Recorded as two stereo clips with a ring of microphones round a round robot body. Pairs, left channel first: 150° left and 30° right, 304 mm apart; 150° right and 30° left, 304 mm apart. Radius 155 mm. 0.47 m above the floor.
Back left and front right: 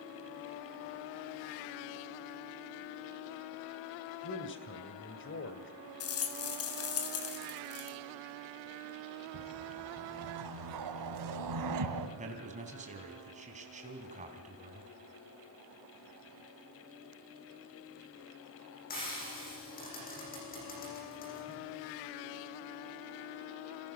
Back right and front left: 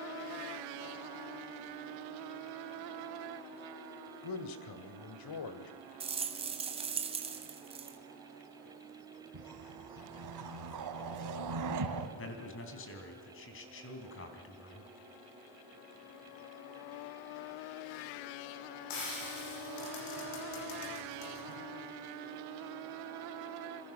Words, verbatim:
Good is coming from George. And it was necessary that she should show the copy to them.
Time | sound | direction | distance
4.2 | a man speaking | 155° right | 2 m
6.0 | a rattle | 105° left | 2.5 m
9.3 | a whoosh | straight ahead | 2.5 m
12.2 | a man speaking | 100° right | 4 m
18.9 | frying | 145° right | 9 m